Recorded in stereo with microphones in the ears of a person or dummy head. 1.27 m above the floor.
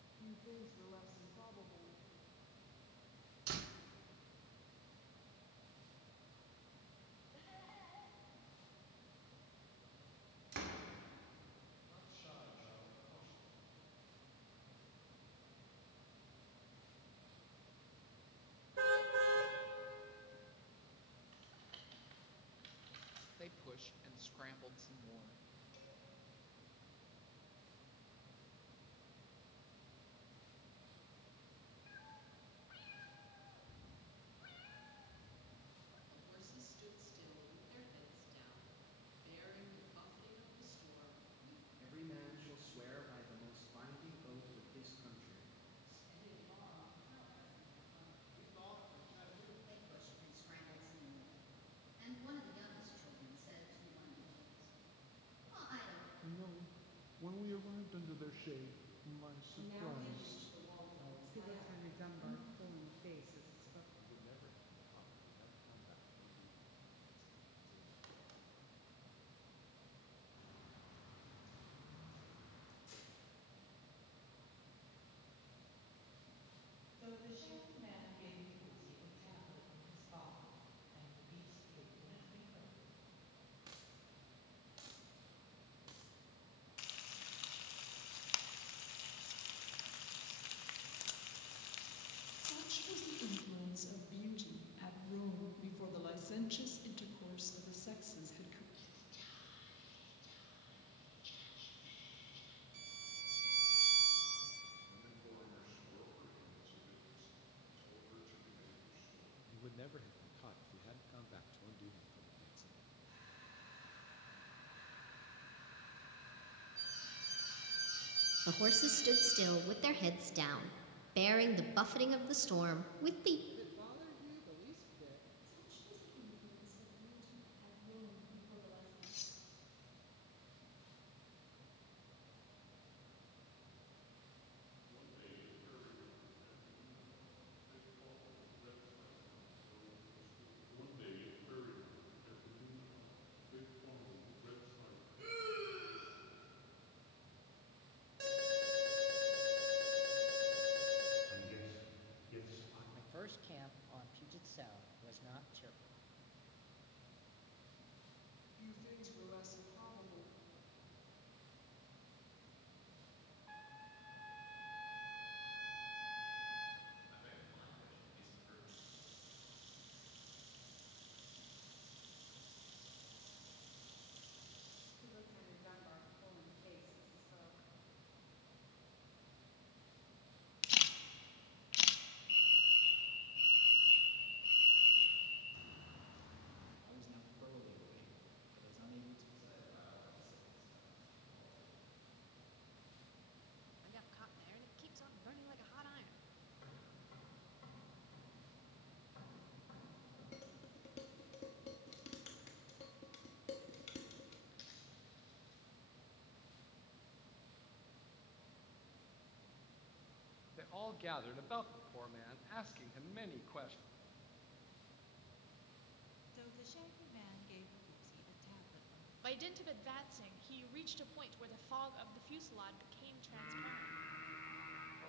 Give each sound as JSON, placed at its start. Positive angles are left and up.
{"t": 0.2, "sound": "a woman speaking", "side_deg": 20, "distance_m": 1.1}
{"t": 3.5, "sound": "a door slam", "side_deg": -55, "distance_m": 0.7}
{"t": 7.3, "sound": "laughter", "side_deg": 0, "distance_m": 2.5}
{"t": 10.5, "sound": "a door slam", "side_deg": -55, "distance_m": 2.0}
{"t": 11.9, "sound": "a man speaking", "side_deg": 15, "distance_m": 6.5}
{"t": 18.8, "sound": "a car horn", "side_deg": -65, "distance_m": 2.0}
{"t": 21.3, "sound": "typing on a keyboard", "side_deg": -30, "distance_m": 1.0}
{"t": 23.4, "sound": "a woman speaking", "side_deg": 0, "distance_m": 0.7}
{"t": 25.7, "sound": "a cowbell", "side_deg": 60, "distance_m": 2.5}
{"t": 31.9, "sound": "a cat meowing", "side_deg": 20, "distance_m": 0.8}
{"t": 36.1, "sound": "a woman speaking", "side_deg": -85, "distance_m": 2.5}
{"t": 41.8, "sound": "a man speaking", "side_deg": -15, "distance_m": 1.6}
{"t": 46.1, "sound": "a woman speaking", "side_deg": -45, "distance_m": 2.5}
{"t": 48.3, "sound": "a man speaking", "side_deg": 30, "distance_m": 3.5}
{"t": 49.7, "sound": "a woman speaking", "side_deg": -20, "distance_m": 6.5}
{"t": 56.2, "sound": "a man speaking", "side_deg": -20, "distance_m": 0.6}
{"t": 59.5, "sound": "a woman speaking", "side_deg": -50, "distance_m": 4.0}
{"t": 61.4, "sound": "a woman speaking", "side_deg": -55, "distance_m": 0.7}
{"t": 63.9, "sound": "a man speaking", "side_deg": 70, "distance_m": 0.8}
{"t": 68.0, "sound": "a crack", "side_deg": -70, "distance_m": 1.6}
{"t": 70.4, "sound": "footsteps", "side_deg": 30, "distance_m": 3.0}
{"t": 72.9, "sound": "a gunshot", "side_deg": 80, "distance_m": 3.0}
{"t": 77.0, "sound": "a woman speaking", "side_deg": -15, "distance_m": 6.0}
{"t": 83.7, "sound": "a dropped coin", "side_deg": -25, "distance_m": 0.9}
{"t": 86.8, "sound": "frying", "side_deg": 85, "distance_m": 0.6}
{"t": 92.4, "sound": "a woman speaking", "side_deg": 60, "distance_m": 1.9}
{"t": 98.7, "sound": "whispering", "side_deg": 75, "distance_m": 3.5}
{"t": 102.7, "sound": "a violin", "side_deg": -70, "distance_m": 3.0}
{"t": 104.9, "sound": "a man speaking", "side_deg": -70, "distance_m": 5.0}
{"t": 109.5, "sound": "a man speaking", "side_deg": 25, "distance_m": 0.5}
{"t": 113.0, "sound": "breathing", "side_deg": -30, "distance_m": 6.5}
{"t": 116.8, "sound": "an alarm", "side_deg": -25, "distance_m": 5.0}
{"t": 118.5, "sound": "a woman speaking", "side_deg": -85, "distance_m": 0.6}
{"t": 123.5, "sound": "a woman speaking", "side_deg": -55, "distance_m": 0.7}
{"t": 125.5, "sound": "a woman speaking", "side_deg": -50, "distance_m": 2.5}
{"t": 129.0, "sound": "cutlery clinking", "side_deg": 30, "distance_m": 1.2}
{"t": 134.9, "sound": "a man speaking", "side_deg": 20, "distance_m": 8.0}
{"t": 140.7, "sound": "a man speaking", "side_deg": 70, "distance_m": 3.0}
{"t": 145.2, "sound": "a scream", "side_deg": -60, "distance_m": 3.0}
{"t": 148.2, "sound": "an alarm", "side_deg": -60, "distance_m": 3.0}
{"t": 151.3, "sound": "a man speaking", "side_deg": 85, "distance_m": 4.0}
{"t": 152.9, "sound": "a man speaking", "side_deg": -15, "distance_m": 0.7}
{"t": 158.6, "sound": "a woman speaking", "side_deg": 80, "distance_m": 2.5}
{"t": 163.5, "sound": "a trumpet", "side_deg": -5, "distance_m": 1.0}
{"t": 167.1, "sound": "a man speaking", "side_deg": 70, "distance_m": 6.0}
{"t": 168.7, "sound": "a running tap", "side_deg": -35, "distance_m": 1.0}
{"t": 175.0, "sound": "a woman speaking", "side_deg": 25, "distance_m": 2.5}
{"t": 180.6, "sound": "a camera shutter", "side_deg": 55, "distance_m": 0.6}
{"t": 182.3, "sound": "a fire alarm", "side_deg": 20, "distance_m": 1.0}
{"t": 185.5, "sound": "footsteps", "side_deg": 70, "distance_m": 3.5}
{"t": 186.8, "sound": "a man speaking", "side_deg": -80, "distance_m": 2.0}
{"t": 189.3, "sound": "a man speaking", "side_deg": -55, "distance_m": 5.0}
{"t": 193.8, "sound": "a woman speaking", "side_deg": -85, "distance_m": 0.6}
{"t": 196.5, "sound": "tapping", "side_deg": 55, "distance_m": 6.5}
{"t": 200.3, "sound": "dishes clattering", "side_deg": 30, "distance_m": 1.4}
{"t": 204.5, "sound": "a dropped coin", "side_deg": 55, "distance_m": 1.9}
{"t": 210.6, "sound": "a man speaking", "side_deg": 0, "distance_m": 0.6}
{"t": 216.3, "sound": "a woman speaking", "side_deg": 75, "distance_m": 1.0}
{"t": 219.2, "sound": "a woman speaking", "side_deg": -65, "distance_m": 0.6}
{"t": 223.3, "sound": "singing", "side_deg": 10, "distance_m": 2.0}